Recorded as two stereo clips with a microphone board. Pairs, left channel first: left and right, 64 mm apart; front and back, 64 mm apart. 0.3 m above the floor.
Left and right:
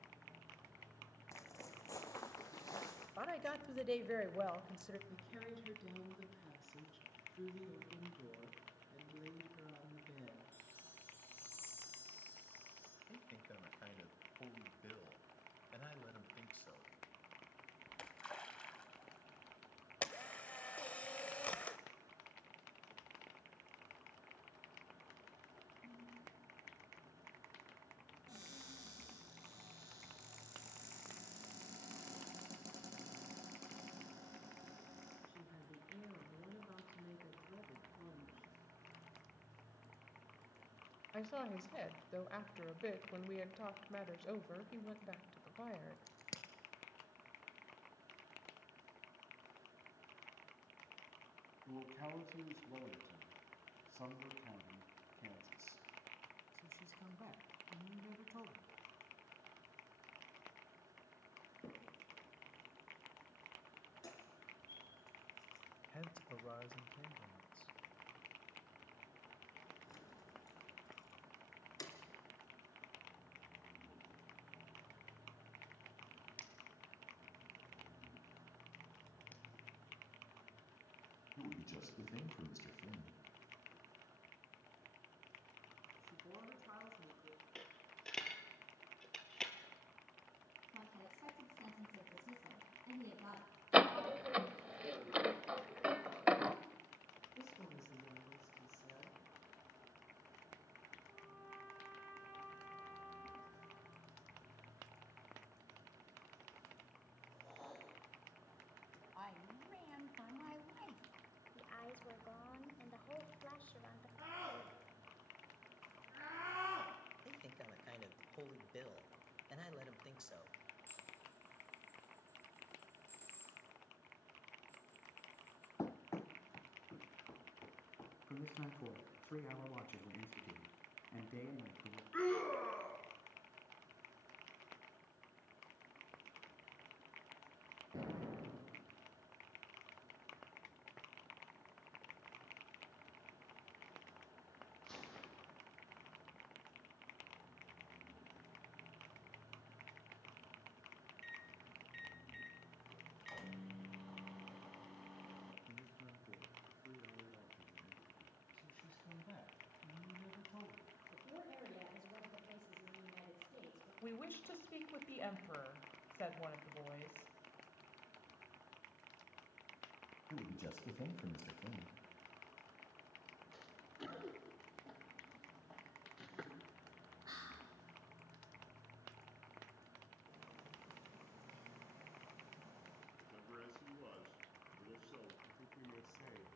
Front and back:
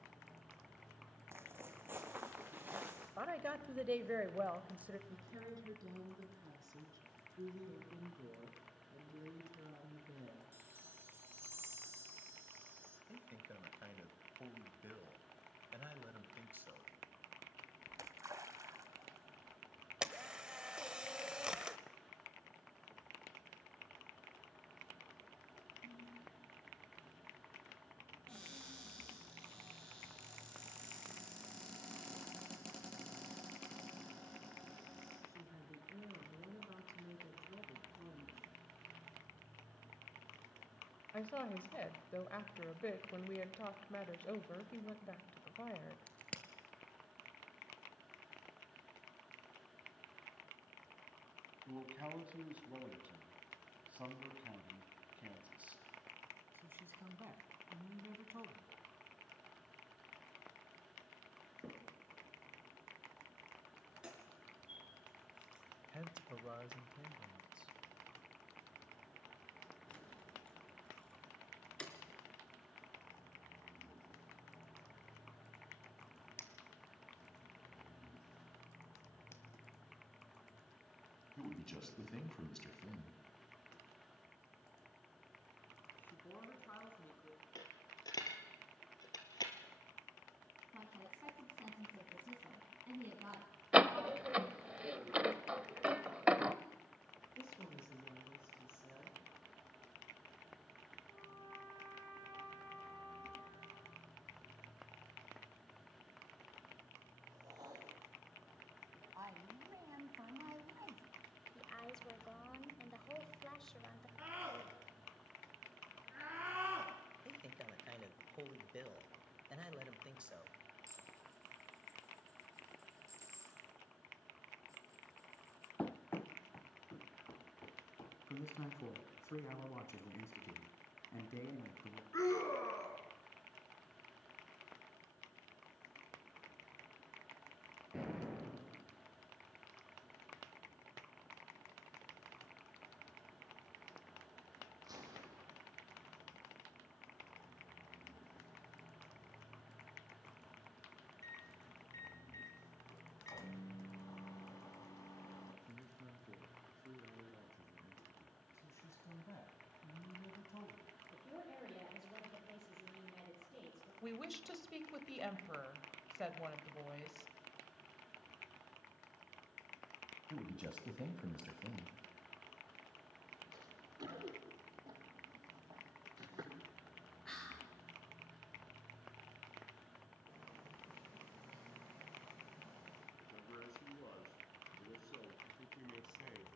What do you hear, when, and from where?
1.3 s footsteps: 130° left, 1.0 m; by 3.1 s 120° left, 3 m
3.2 s a woman speaking: 160° right, 1.0 m
5.1 s a woman speaking: straight behind, 4.5 m
10.5 s a chime: 140° left, 2.5 m
13.1 s a man speaking: 140° left, 1.3 m
17.9 s a splash: 160° left, 0.6 m
20.0 s a camera shutter: 120° left, 0.9 m
25.8 s a ringtone: straight ahead, 8 m
28.3 s a cupboard door: 80° right, 6 m
35.3 s a woman speaking: 150° right, 3.5 m
41.1 s a woman speaking: 15° left, 0.9 m
46.1 s a crack: 70° left, 1.1 m
51.7 s a man speaking: 120° right, 2.5 m
56.5 s a man speaking: 130° right, 2 m
61.6 s a crack: 105° left, 4.5 m
65.9 s a man speaking: 130° left, 0.9 m
69.9 s keys jangling: 75° left, 3 m
76.4 s a finger snap: 35° left, 1.4 m
81.4 s a man speaking: 80° left, 2.5 m
85.9 s a woman speaking: 55° right, 3 m
87.5 s a dropped coin: 10° left, 2.5 m
90.7 s a woman speaking: 120° right, 3 m
93.7 s a door slam: 135° right, 0.8 m
97.3 s a woman speaking: 50° left, 8.5 m
101.1 s a trumpet: 30° right, 8 m
107.3 s a whoosh: straight behind, 6.5 m
109.2 s a woman speaking: 165° right, 2 m
111.5 s a woman speaking: 75° left, 1.1 m
114.2 s a scream: 110° right, 3.5 m
117.2 s a man speaking: 150° right, 1.1 m
120.9 s dishes clattering: 150° left, 4.5 m
125.8 s running footsteps: 65° left, 0.5 m; by 128.2 s 35° left, 2.5 m
128.3 s a man speaking: 35° left, 3 m
132.1 s a scream: 20° left, 4 m
137.9 s an explosion: 100° right, 3 m
144.8 s a gunshot: 170° left, 4.5 m
151.2 s a microwave: straight ahead, 2.5 m
155.6 s a man speaking: 150° right, 3 m
158.5 s a man speaking: 25° left, 2.5 m
161.1 s a woman speaking: 85° right, 9 m
164.0 s a woman speaking: 95° left, 1.7 m
170.3 s a man speaking: 110° left, 1.8 m
173.5 s running footsteps: 175° right, 8.5 m
177.2 s whispering: 80° right, 6.5 m
180.3 s boiling: 70° right, 9 m
183.1 s a man speaking: 10° right, 4 m
185.4 s a man speaking: 105° left, 2.5 m